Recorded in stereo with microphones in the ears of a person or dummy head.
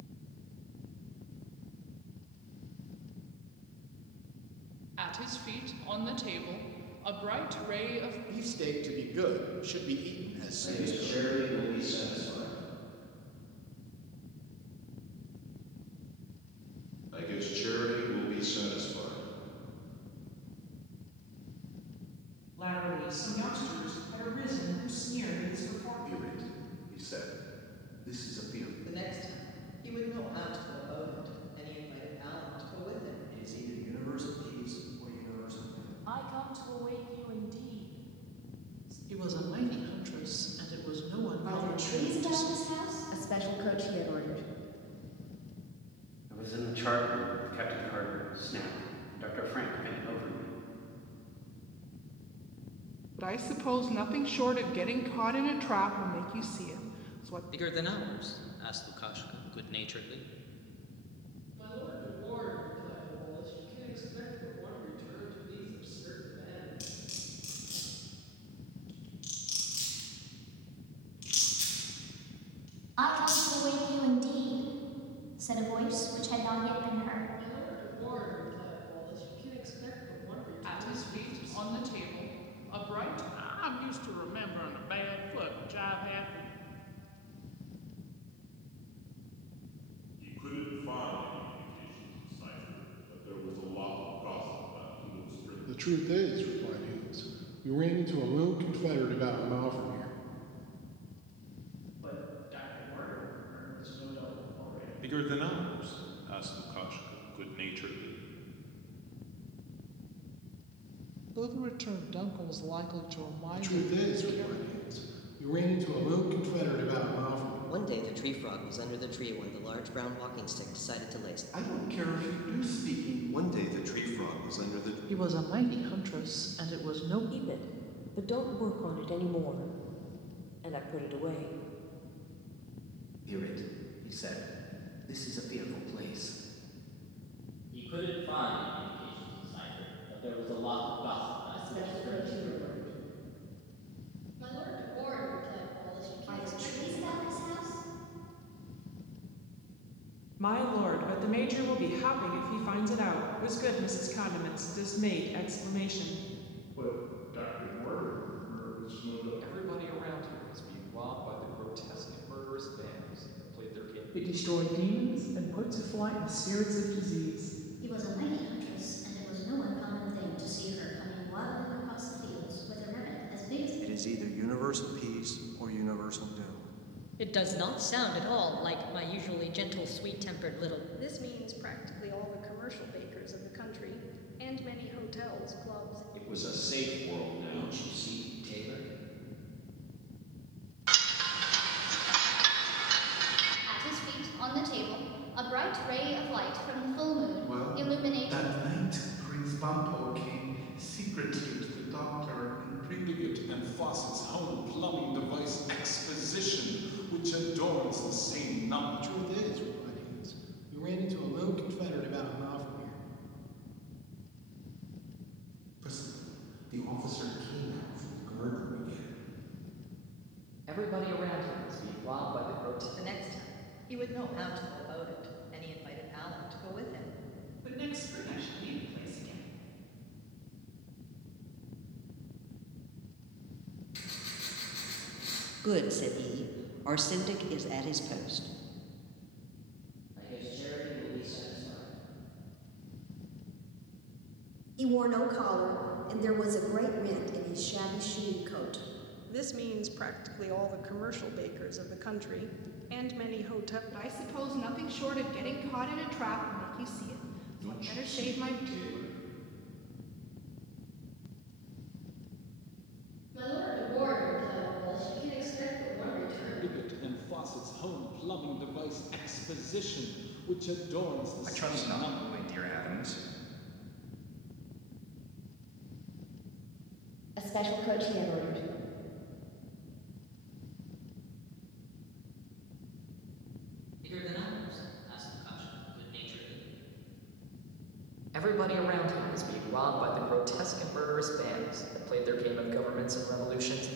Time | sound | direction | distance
5.0 | a woman speaking | 40° right (ahead or behind) | 1.0 m
8.3 | a man speaking | 75° right (ahead or behind) | 1.0 m
10.6 | a man speaking | 75° left (ahead or behind) | 2.5 m
17.1 | a man speaking | 75° left (ahead or behind) | 3 m
22.6 | a woman speaking | 40° left (ahead or behind) | 2.5 m
26.1 | a man speaking | 30° left (ahead or behind) | 1.2 m
28.9 | a woman speaking | 25° left (ahead or behind) | 3 m
33.3 | a man speaking | 70° right (ahead or behind) | 3 m
36.1 | a woman speaking | 70° right (ahead or behind) | 0.7 m
39.1 | a woman speaking | 85° right | 2.0 m
41.5 | a woman speaking | 20° right (ahead or behind) | 4 m
43.1 | a woman speaking | 60° left (ahead or behind) | 0.9 m
46.3 | a man speaking | 10° left (ahead or behind) | 2 m
53.2 | a woman speaking | 5° left (ahead or behind) | 0.7 m
57.5 | a man speaking | 50° left (ahead or behind) | 0.5 m
61.6 | a woman speaking | 30° right (ahead or behind) | 3.5 m
66.8 | cutlery clinking | 45° left (ahead or behind) | 1.5 m
73.0 | a woman speaking | 75° right (ahead or behind) | 1.8 m
77.4 | a woman speaking | 85° right | 2.5 m
80.6 | a woman speaking | 85° left | 1.5 m
83.3 | a woman speaking | 75° left (ahead or behind) | 0.7 m
90.2 | a man speaking | 65° left (ahead or behind) | 2.5 m
95.7 | a man speaking | 40° right (ahead or behind) | 0.6 m
102.0 | a man speaking | 65° left (ahead or behind) | 2 m
105.0 | a man speaking | 40° right (ahead or behind) | 0.9 m
111.3 | a woman speaking | 30° right (ahead or behind) | 0.6 m
113.5 | a man speaking | 80° left | 1.3 m
117.7 | a man speaking | 25° left (ahead or behind) | 0.6 m
121.5 | a woman speaking | 10° right (ahead or behind) | 1.8 m
123.3 | a man speaking | 70° left (ahead or behind) | 0.9 m
125.1 | a woman speaking | 15° right (ahead or behind) | 0.5 m
127.3 | a woman speaking | 25° left (ahead or behind) | 0.7 m
133.3 | a man speaking | 20° left (ahead or behind) | 1.5 m
137.7 | a man speaking | 40° left (ahead or behind) | 1.7 m
141.5 | a woman speaking | 55° right (ahead or behind) | 1.6 m
144.4 | a woman speaking | 55° right (ahead or behind) | 3.5 m
146.3 | a woman speaking | 75° right (ahead or behind) | 3 m
150.4 | a woman speaking | 45° left (ahead or behind) | 0.8 m
156.8 | a man speaking | 60° left (ahead or behind) | 1.4 m
159.4 | a man speaking | 25° right (ahead or behind) | 2 m
164.1 | a woman speaking | 20° left (ahead or behind) | 0.7 m
167.8 | a woman speaking | 65° left (ahead or behind) | 2.5 m
173.8 | a man speaking | 75° right (ahead or behind) | 0.7 m
177.2 | a woman speaking | 60° left (ahead or behind) | 0.7 m
181.0 | a woman speaking | 55° left (ahead or behind) | 0.8 m
186.1 | a man speaking | 15° left (ahead or behind) | 1.7 m
187.5 | a man speaking | 15° right (ahead or behind) | 2.5 m
190.9 | a chime | 75° right (ahead or behind) | 0.7 m
193.7 | a woman speaking | 20° right (ahead or behind) | 1.3 m
197.4 | a man speaking | 5° right (ahead or behind) | 4 m
203.1 | a man speaking | 75° left (ahead or behind) | 1.6 m
208.9 | a man speaking | 80° right | 1.6 m
215.8 | a man speaking | 80° right | 1.7 m
220.7 | a man speaking | 20° right (ahead or behind) | 1.1 m
223.0 | a woman speaking | 5° left (ahead or behind) | 1.8 m
227.6 | a woman speaking | 85° right | 2.5 m
233.9 | writing | 35° left (ahead or behind) | 1.2 m
235.6 | a woman speaking | 35° right (ahead or behind) | 0.9 m
240.2 | a man speaking | 20° left (ahead or behind) | 2 m
244.8 | a woman speaking | 65° right (ahead or behind) | 1.4 m
249.3 | a woman speaking | 70° right (ahead or behind) | 0.7 m
253.9 | a woman speaking | 5° left (ahead or behind) | 1.6 m
257.6 | a man speaking | 25° right (ahead or behind) | 1.0 m
263.3 | a woman speaking | 60° left (ahead or behind) | 3.5 m
266.6 | a man speaking | 35° left (ahead or behind) | 0.5 m
271.4 | a man speaking | 55° right (ahead or behind) | 1.3 m
277.4 | a woman speaking | 30° left (ahead or behind) | 1.4 m
284.0 | a man speaking | 65° right (ahead or behind) | 3.5 m
288.3 | a man speaking | 65° right (ahead or behind) | 1.4 m